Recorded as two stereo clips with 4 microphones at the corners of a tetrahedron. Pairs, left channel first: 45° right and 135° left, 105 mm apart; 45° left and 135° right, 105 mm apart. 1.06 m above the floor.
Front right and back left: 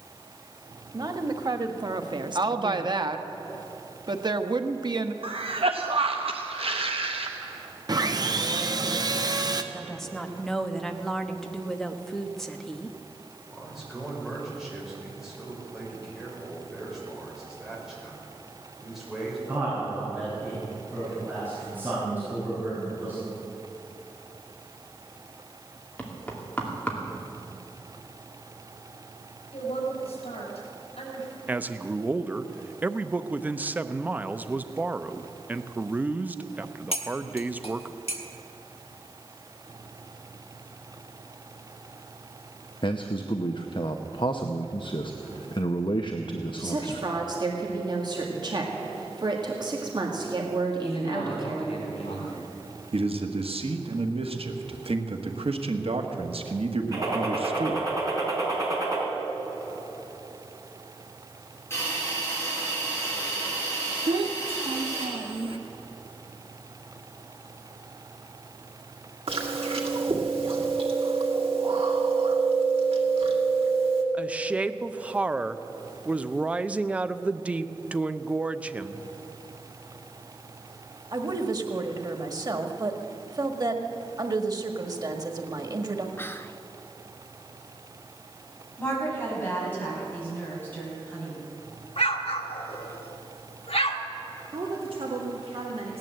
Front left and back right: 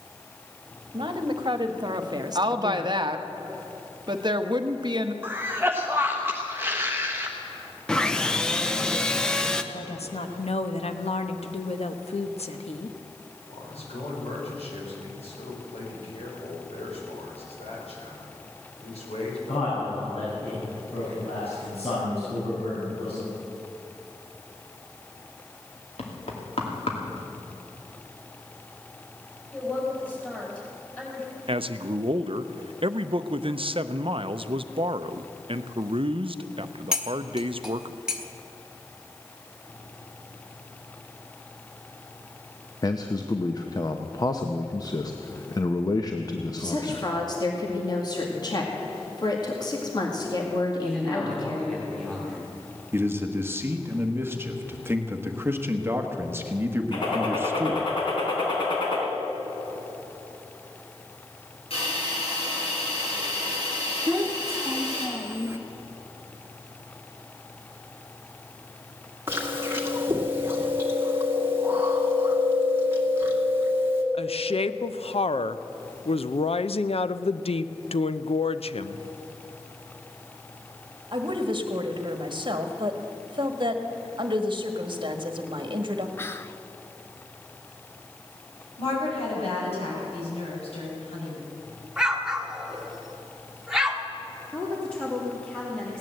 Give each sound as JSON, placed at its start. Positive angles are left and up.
{"t": 0.9, "sound": "a woman speaking", "azimuth_deg": -175, "distance_m": 1.7}
{"t": 2.4, "sound": "a woman speaking", "azimuth_deg": 180, "distance_m": 1.0}
{"t": 5.2, "sound": "a cough", "azimuth_deg": 155, "distance_m": 0.9}
{"t": 7.9, "sound": "sawing", "azimuth_deg": 125, "distance_m": 0.8}
{"t": 9.7, "sound": "a woman speaking", "azimuth_deg": 40, "distance_m": 1.1}
{"t": 13.5, "sound": "a man speaking", "azimuth_deg": 50, "distance_m": 5.5}
{"t": 19.5, "sound": "a man speaking", "azimuth_deg": 65, "distance_m": 6.0}
{"t": 26.0, "sound": "knocking", "azimuth_deg": 30, "distance_m": 2.5}
{"t": 29.5, "sound": "a woman speaking", "azimuth_deg": -30, "distance_m": 6.0}
{"t": 31.5, "sound": "a man speaking", "azimuth_deg": -155, "distance_m": 0.6}
{"t": 36.9, "sound": "cutlery clinking", "azimuth_deg": -55, "distance_m": 1.6}
{"t": 42.8, "sound": "a man speaking", "azimuth_deg": -10, "distance_m": 0.8}
{"t": 46.6, "sound": "a woman speaking", "azimuth_deg": 95, "distance_m": 2.0}
{"t": 50.8, "sound": "a man speaking", "azimuth_deg": -40, "distance_m": 4.0}
{"t": 52.9, "sound": "a man speaking", "azimuth_deg": 155, "distance_m": 1.2}
{"t": 56.9, "sound": "a gunshot", "azimuth_deg": 80, "distance_m": 4.0}
{"t": 61.7, "sound": "a hiss", "azimuth_deg": 20, "distance_m": 5.5}
{"t": 64.1, "sound": "a child speaking", "azimuth_deg": 160, "distance_m": 1.0}
{"t": 69.3, "sound": "chewing", "azimuth_deg": 160, "distance_m": 2.0}
{"t": 74.1, "sound": "a woman speaking", "azimuth_deg": 60, "distance_m": 0.5}
{"t": 81.1, "sound": "a woman speaking", "azimuth_deg": -175, "distance_m": 1.6}
{"t": 86.2, "sound": "whispering", "azimuth_deg": 0, "distance_m": 0.5}
{"t": 88.8, "sound": "a woman speaking", "azimuth_deg": 30, "distance_m": 6.5}
{"t": 92.0, "sound": "an explosion", "azimuth_deg": -50, "distance_m": 1.2}
{"t": 94.5, "sound": "a woman speaking", "azimuth_deg": 120, "distance_m": 2.5}